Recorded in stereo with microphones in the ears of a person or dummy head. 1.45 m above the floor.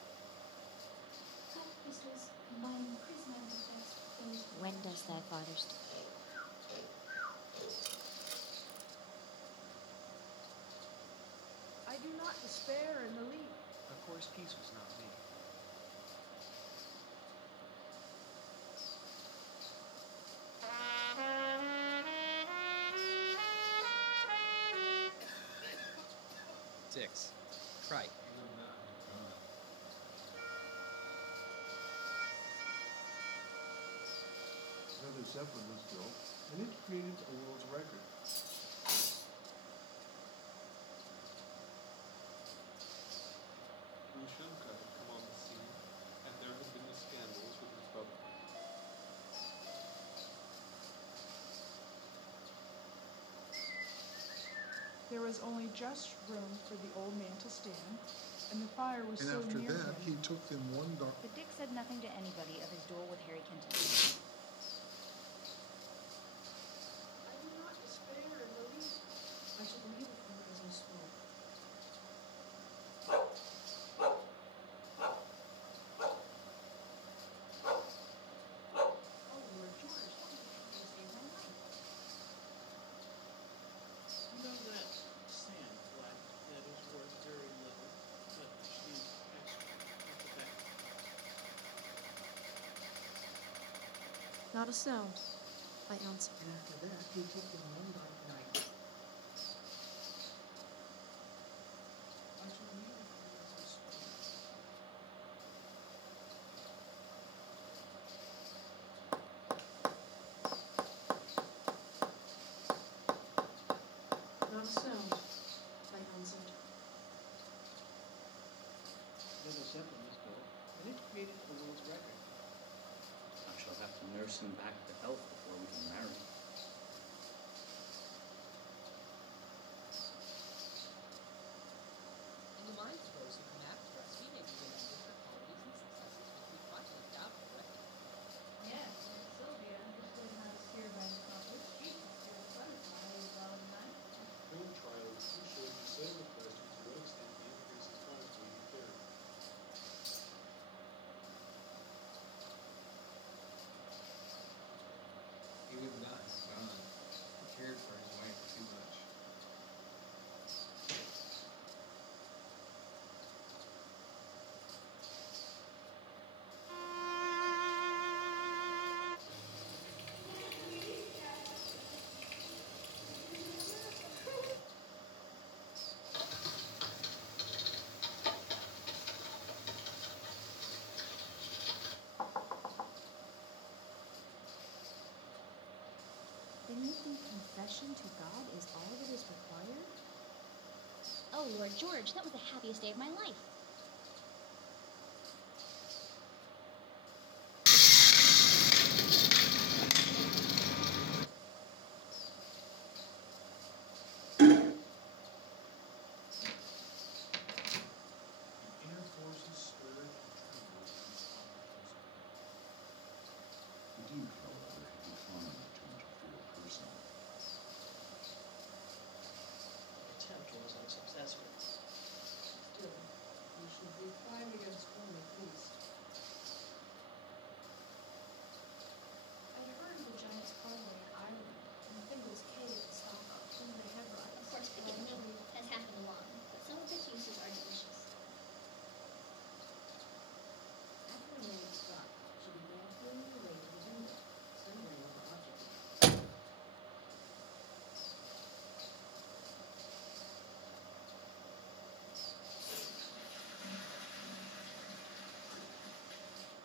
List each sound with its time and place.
1.5 s a woman speaking: 40° left (ahead or behind), 3 m; by 5.3 s 60° left (ahead or behind), 5.5 m
4.5 s a woman speaking: 20° left (ahead or behind), 0.6 m
5.8 s snoring: 80° left, 4.5 m
7.8 s crushing: 70° right (ahead or behind), 3 m
11.9 s a woman speaking: 45° right (ahead or behind), 1.2 m
13.9 s a man speaking: 10° left (ahead or behind), 1.2 m
20.6 s a trumpet: 35° right (ahead or behind), 1.2 m
25.2 s a cough: 45° left (ahead or behind), 2.5 m
26.9 s a man speaking: 55° right (ahead or behind), 0.6 m
28.2 s a man speaking: 75° left (ahead or behind), 7.5 m
30.3 s a flute: 75° right (ahead or behind), 3 m
35.0 s a man speaking: 10° right (ahead or behind), 1.7 m
38.3 s cutlery clinking: 55° left (ahead or behind), 4.5 m
44.1 s a man speaking: 25° left (ahead or behind), 1.7 m
48.2 s a chime: 30° left (ahead or behind), 4.5 m
53.5 s a bird: 40° left (ahead or behind), 6.5 m
55.1 s a woman speaking: 5° left (ahead or behind), 1.5 m
59.2 s a man speaking: 70° right (ahead or behind), 0.9 m
61.2 s a woman speaking: 5° left (ahead or behind), 0.7 m
63.7 s tearing paper: 45° left (ahead or behind), 2.5 m
67.2 s a woman speaking: 60° right (ahead or behind), 2.5 m
69.6 s a woman speaking: 35° left (ahead or behind), 6 m
73.1 s a dog barking: 65° left (ahead or behind), 6.5 m
79.3 s a woman speaking: 40° left (ahead or behind), 6.5 m
84.3 s a woman speaking: 45° left (ahead or behind), 2.5 m
89.5 s a camera shutter: 10° right (ahead or behind), 3 m
94.5 s a woman speaking: 65° right (ahead or behind), 0.6 m
96.4 s a man speaking: 90° right, 1.6 m
98.5 s breaking glass: 60° left (ahead or behind), 5.5 m
102.4 s a woman speaking: 50° left (ahead or behind), 7 m
109.1 s tapping: 10° right (ahead or behind), 0.5 m
114.5 s a woman speaking: 60° left (ahead or behind), 4 m
119.4 s a man speaking: 35° left (ahead or behind), 2.0 m
123.5 s a man speaking: 40° right (ahead or behind), 1.7 m
132.6 s a man speaking: 25° left (ahead or behind), 1.4 m
138.6 s a woman speaking: 70° left (ahead or behind), 3 m
144.3 s a man speaking: 35° left (ahead or behind), 4 m
150.0 s a dropped coin: 55° left (ahead or behind), 7.5 m
155.7 s a man speaking: 60° left (ahead or behind), 4.5 m
160.9 s a gunshot: 40° right (ahead or behind), 0.8 m
166.7 s a violin: 65° right (ahead or behind), 0.6 m
169.3 s a running tap: 10° left (ahead or behind), 2.5 m
173.6 s a dropped coin: 55° left (ahead or behind), 4 m
176.1 s a bird: 55° left (ahead or behind), 4 m
182.2 s knocking: 20° left (ahead or behind), 0.7 m
186.7 s a woman speaking: 50° right (ahead or behind), 1.0 m
191.3 s a woman speaking: 30° right (ahead or behind), 0.9 m
197.7 s sawing: 50° left (ahead or behind), 0.5 m
204.4 s hammering: 45° right (ahead or behind), 0.5 m
206.4 s a cupboard door: 55° right (ahead or behind), 1.3 m
208.6 s a man speaking: 75° left (ahead or behind), 5 m
214.0 s a man speaking: 65° right (ahead or behind), 3 m
220.0 s a man speaking: 45° left (ahead or behind), 4 m
222.6 s a woman speaking: 55° left (ahead or behind), 4.5 m
229.5 s a woman speaking: 85° left, 3 m
234.3 s a woman speaking: 40° left (ahead or behind), 3 m
241.1 s a woman speaking: 65° left (ahead or behind), 3.5 m
246.0 s a door slam: 65° right (ahead or behind), 0.6 m
252.6 s a toilet flushing: 70° left (ahead or behind), 4 m